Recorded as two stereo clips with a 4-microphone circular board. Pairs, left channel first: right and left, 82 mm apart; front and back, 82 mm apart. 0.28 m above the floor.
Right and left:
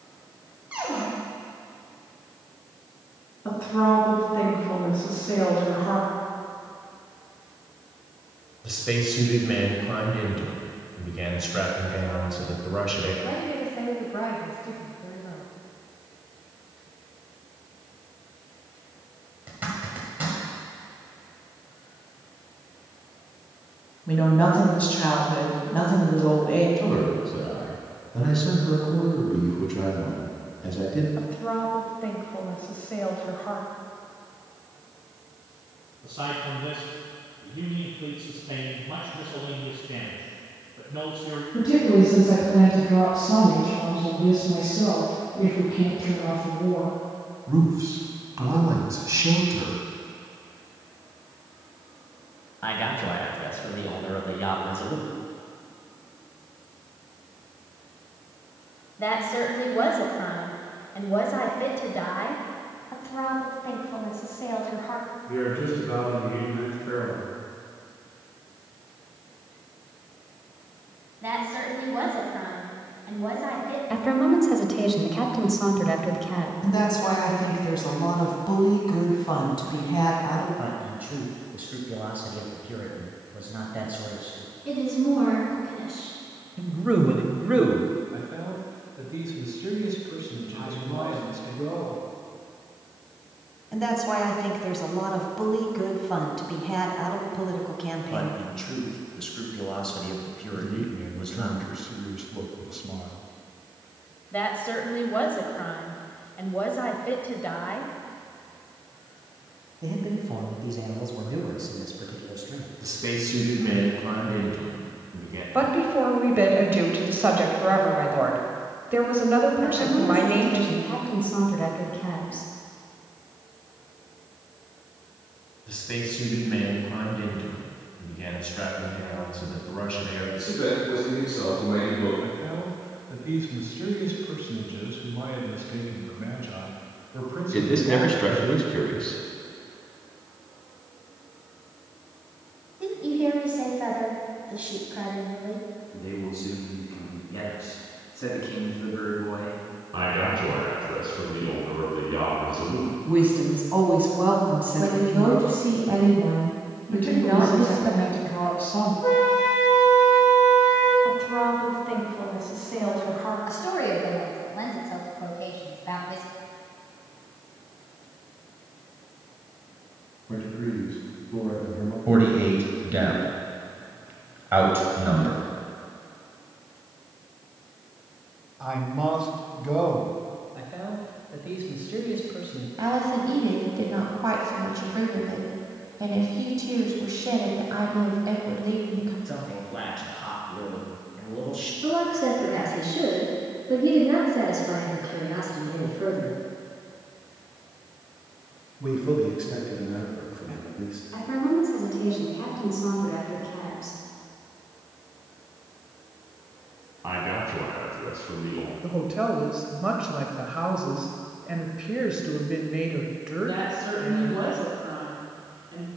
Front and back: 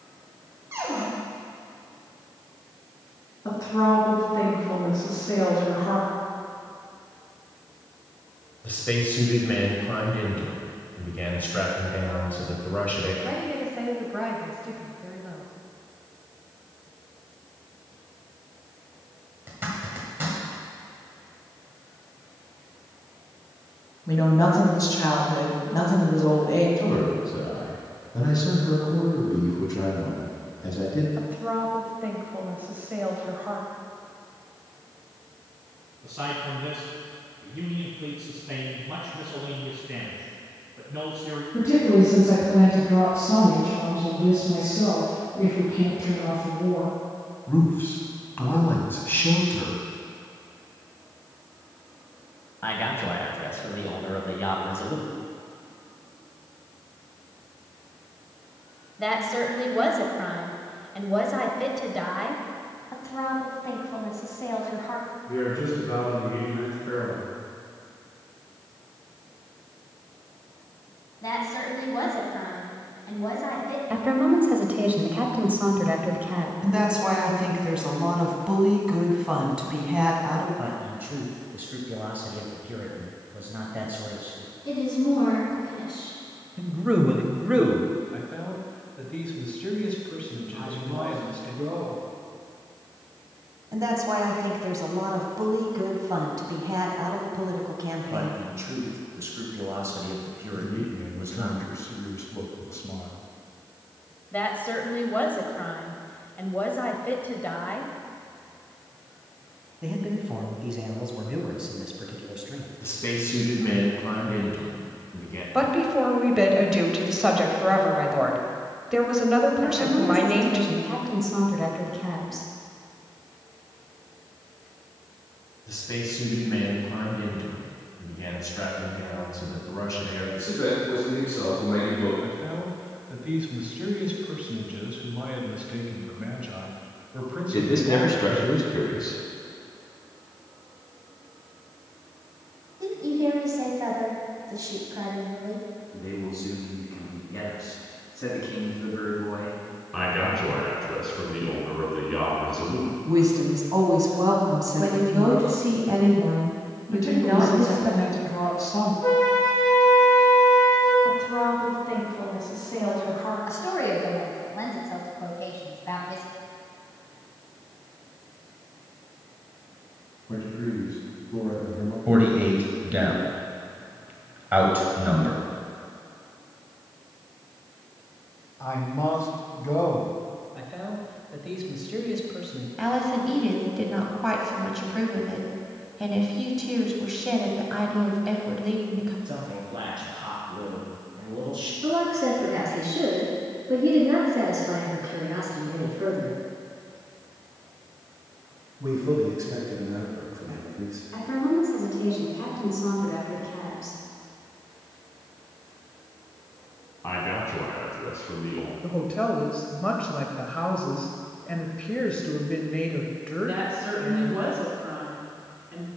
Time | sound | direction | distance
0.7 | a cupboard door | 150° left | 1.6 m
3.5 | a woman speaking | 30° right | 3.5 m
8.6 | a man speaking | 10° left | 1.5 m
13.2 | a woman speaking | 85° right | 1.2 m
19.5 | a zipper | 140° left | 1.8 m
24.1 | a woman speaking | 25° right | 2 m
26.8 | a man speaking | 5° right | 2.5 m
31.2 | a woman speaking | 140° right | 1.4 m
36.0 | a man speaking | 125° left | 2.5 m
41.5 | a woman speaking | 50° right | 3.5 m
47.5 | a man speaking | 55° left | 1.8 m
52.6 | a man speaking | 45° right | 1.5 m
59.0 | a woman speaking | 85° right | 1.1 m
62.9 | a woman speaking | 40° right | 1.7 m
65.3 | a man speaking | 30° right | 2 m
71.2 | a woman speaking | 30° left | 1.9 m
73.9 | a woman speaking | 175° right | 0.9 m
76.6 | a woman speaking | 105° right | 1.8 m
80.6 | a man speaking | 135° left | 1.2 m
84.7 | a woman speaking | straight ahead | 3 m
86.6 | a man speaking | 130° left | 1.0 m
88.1 | a man speaking | 70° left | 1.7 m
90.5 | a man speaking | 130° left | 3 m
93.7 | a woman speaking | 175° right | 1.4 m
98.1 | a man speaking | 170° right | 1.5 m
100.5 | a man speaking | 5° left | 1.4 m
104.3 | a woman speaking | 45° right | 1.0 m
109.8 | a man speaking | 105° left | 1.5 m
112.8 | a man speaking | 55° left | 1.9 m
115.5 | a woman speaking | 105° left | 1.1 m
119.6 | a woman speaking | 80° right | 1.5 m
125.7 | a man speaking | 20° right | 2.5 m
130.3 | a man speaking | 45° right | 3 m
132.2 | a man speaking | 115° left | 1.5 m
137.5 | a man speaking | 15° right | 1.7 m
142.8 | a woman speaking | 160° left | 1.7 m
145.9 | a man speaking | 40° right | 2.5 m
149.9 | a man speaking | 90° left | 2.5 m
153.1 | a woman speaking | 155° left | 1.7 m
154.8 | a woman speaking | 135° left | 1.4 m
156.9 | a woman speaking | 30° right | 2.5 m
159.0 | a flute | 35° right | 2.5 m
161.1 | a woman speaking | 5° left | 2.5 m
163.5 | a woman speaking | 45° right | 1.6 m
170.3 | a man speaking | 20° right | 3 m
172.1 | a man speaking | 125° left | 1.5 m
178.6 | a man speaking | 15° left | 1.2 m
180.6 | a man speaking | 100° left | 1.3 m
182.8 | a woman speaking | 95° left | 1.6 m
189.2 | a man speaking | straight behind | 3.5 m
191.8 | a woman speaking | 130° left | 3 m
198.8 | a man speaking | 165° left | 1.8 m
201.1 | a woman speaking | 40° right | 3 m
207.0 | a man speaking | 40° left | 1.5 m
208.8 | a woman speaking | 35° left | 0.9 m
213.4 | a woman speaking | 115° left | 3 m